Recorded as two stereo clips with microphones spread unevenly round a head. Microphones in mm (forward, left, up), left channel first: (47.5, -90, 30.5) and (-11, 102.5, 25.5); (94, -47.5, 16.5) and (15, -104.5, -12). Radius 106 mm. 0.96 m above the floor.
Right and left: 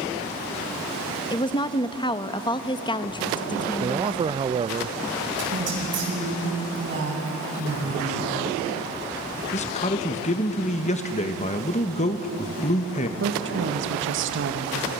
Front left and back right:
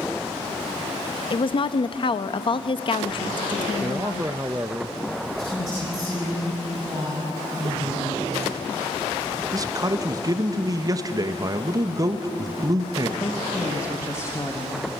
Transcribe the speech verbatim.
It was not in the power of all his galaxies to detain him. Water, however, this cottage was given to me yesterday by a little goat with blue hair. These which are stolen.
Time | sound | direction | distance
1.3 | a woman speaking | 5° right | 0.9 m
3.8 | a man speaking | 165° left | 0.5 m
5.4 | a woman speaking | 145° left | 9 m
9.5 | a man speaking | 125° right | 1.2 m
13.2 | a woman speaking | 115° left | 1.4 m